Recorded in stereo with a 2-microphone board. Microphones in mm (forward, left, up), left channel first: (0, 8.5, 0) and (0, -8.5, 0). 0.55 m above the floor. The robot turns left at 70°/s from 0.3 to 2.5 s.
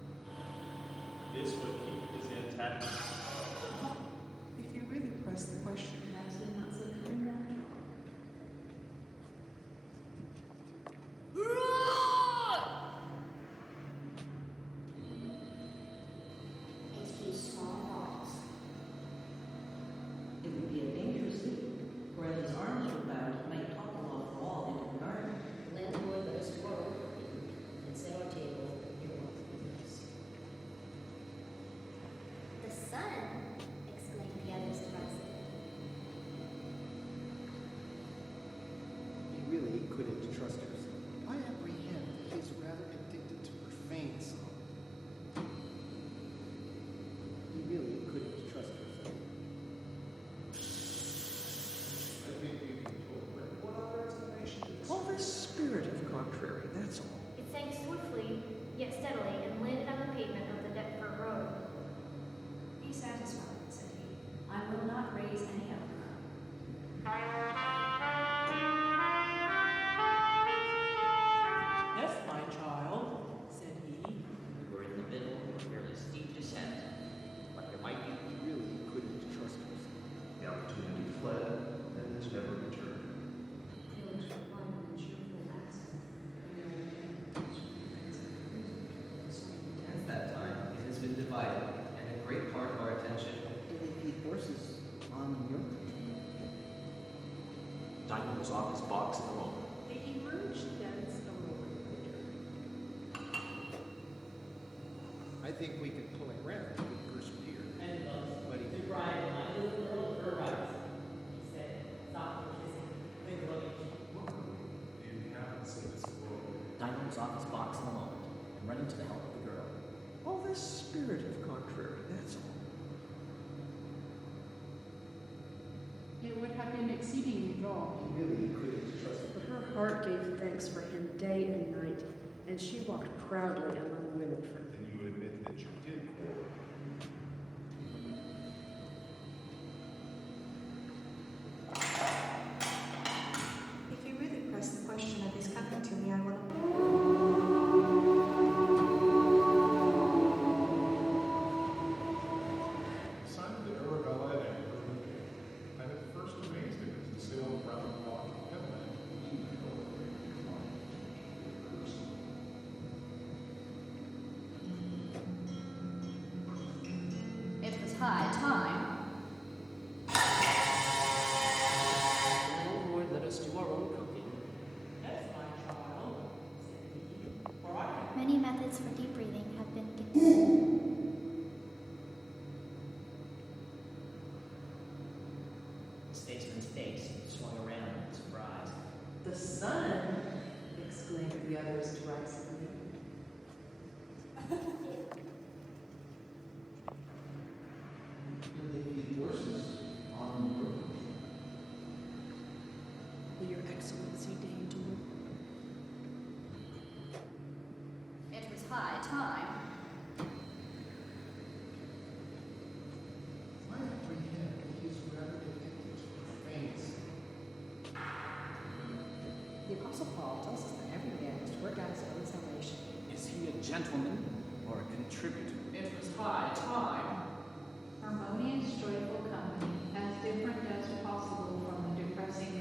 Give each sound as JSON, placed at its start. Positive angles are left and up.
{"t": 1.3, "sound": "a man speaking", "azimuth_deg": -170, "distance_m": 2.5}
{"t": 2.8, "sound": "a cupboard door", "side_deg": 70, "distance_m": 2.5}
{"t": 4.6, "sound": "a woman speaking", "side_deg": 0, "distance_m": 1.0}
{"t": 6.0, "sound": "a woman speaking", "side_deg": 0, "distance_m": 1.2}
{"t": 11.3, "sound": "a shout", "side_deg": 35, "distance_m": 0.8}
{"t": 16.9, "sound": "a woman speaking", "side_deg": 55, "distance_m": 3.5}
{"t": 20.4, "sound": "a woman speaking", "side_deg": 70, "distance_m": 3.0}
{"t": 25.6, "sound": "a woman speaking", "side_deg": 5, "distance_m": 2.0}
{"t": 32.6, "sound": "a woman speaking", "side_deg": 15, "distance_m": 1.5}
{"t": 39.3, "sound": "a man speaking", "side_deg": -10, "distance_m": 1.0}
{"t": 41.3, "sound": "a man speaking", "side_deg": -20, "distance_m": 0.8}
{"t": 47.5, "sound": "a man speaking", "side_deg": 5, "distance_m": 0.7}
{"t": 50.5, "sound": "a running tap", "side_deg": 75, "distance_m": 2.0}
{"t": 52.2, "sound": "a man speaking", "side_deg": -5, "distance_m": 4.0}
{"t": 53.5, "sound": "a woman speaking", "side_deg": 30, "distance_m": 2.5}
{"t": 54.9, "sound": "a woman speaking", "side_deg": 25, "distance_m": 0.7}
{"t": 57.4, "sound": "a woman speaking", "side_deg": 5, "distance_m": 1.7}
{"t": 62.8, "sound": "a woman speaking", "side_deg": -10, "distance_m": 3.0}
{"t": 67.0, "sound": "a trumpet", "side_deg": 5, "distance_m": 1.1}
{"t": 71.9, "sound": "a woman speaking", "side_deg": -20, "distance_m": 1.2}
{"t": 74.6, "sound": "a man speaking", "side_deg": 60, "distance_m": 1.4}
{"t": 78.3, "sound": "a man speaking", "side_deg": 30, "distance_m": 0.8}
{"t": 80.4, "sound": "a man speaking", "side_deg": 35, "distance_m": 3.0}
{"t": 84.0, "sound": "a woman speaking", "side_deg": 40, "distance_m": 2.5}
{"t": 89.9, "sound": "a man speaking", "side_deg": -10, "distance_m": 4.0}
{"t": 93.6, "sound": "a man speaking", "side_deg": 15, "distance_m": 0.7}
{"t": 98.1, "sound": "a man speaking", "side_deg": -45, "distance_m": 1.2}
{"t": 99.9, "sound": "a woman speaking", "side_deg": -15, "distance_m": 1.2}
{"t": 103.1, "sound": "dishes clattering", "side_deg": 15, "distance_m": 1.3}
{"t": 105.4, "sound": "a man speaking", "side_deg": -25, "distance_m": 0.9}
{"t": 107.8, "sound": "a woman speaking", "side_deg": -20, "distance_m": 3.0}
{"t": 114.1, "sound": "a man speaking", "side_deg": 60, "distance_m": 2.5}
{"t": 116.8, "sound": "a man speaking", "side_deg": 0, "distance_m": 0.9}
{"t": 120.2, "sound": "a woman speaking", "side_deg": 15, "distance_m": 0.8}
{"t": 126.2, "sound": "a woman speaking", "side_deg": -20, "distance_m": 0.9}
{"t": 128.0, "sound": "a man speaking", "side_deg": 50, "distance_m": 3.0}
{"t": 129.3, "sound": "a woman speaking", "side_deg": 25, "distance_m": 0.8}
{"t": 134.7, "sound": "a man speaking", "side_deg": 10, "distance_m": 1.7}
{"t": 141.7, "sound": "crushing", "side_deg": 45, "distance_m": 2.5}
{"t": 143.9, "sound": "a woman speaking", "side_deg": 50, "distance_m": 1.4}
{"t": 146.5, "sound": "singing", "side_deg": 35, "distance_m": 1.3}
{"t": 153.2, "sound": "a man speaking", "side_deg": -10, "distance_m": 2.0}
{"t": 159.1, "sound": "a man speaking", "side_deg": 30, "distance_m": 1.4}
{"t": 164.6, "sound": "a guitar", "side_deg": -15, "distance_m": 3.5}
{"t": 167.6, "sound": "a woman speaking", "side_deg": -30, "distance_m": 1.1}
{"t": 170.1, "sound": "a camera shutter", "side_deg": 30, "distance_m": 2.5}
{"t": 172.5, "sound": "a woman speaking", "side_deg": -20, "distance_m": 1.1}
{"t": 175.0, "sound": "a woman speaking", "side_deg": 60, "distance_m": 3.5}
{"t": 178.2, "sound": "a woman speaking", "side_deg": 0, "distance_m": 0.6}
{"t": 180.1, "sound": "a shout", "side_deg": 20, "distance_m": 0.7}
{"t": 186.1, "sound": "a man speaking", "side_deg": 65, "distance_m": 2.0}
{"t": 189.2, "sound": "a woman speaking", "side_deg": 5, "distance_m": 1.4}
{"t": 194.4, "sound": "laughter", "side_deg": 35, "distance_m": 1.2}
{"t": 198.4, "sound": "a man speaking", "side_deg": 0, "distance_m": 4.5}
{"t": 203.4, "sound": "a woman speaking", "side_deg": 30, "distance_m": 0.9}
{"t": 208.3, "sound": "a woman speaking", "side_deg": -25, "distance_m": 1.4}
{"t": 213.7, "sound": "a man speaking", "side_deg": 30, "distance_m": 2.0}
{"t": 217.9, "sound": "a gunshot", "side_deg": -10, "distance_m": 1.2}
{"t": 219.7, "sound": "a man speaking", "side_deg": 5, "distance_m": 0.8}
{"t": 223.1, "sound": "a man speaking", "side_deg": 20, "distance_m": 0.6}
{"t": 225.7, "sound": "a woman speaking", "side_deg": 10, "distance_m": 2.5}
{"t": 228.0, "sound": "a woman speaking", "side_deg": 55, "distance_m": 1.5}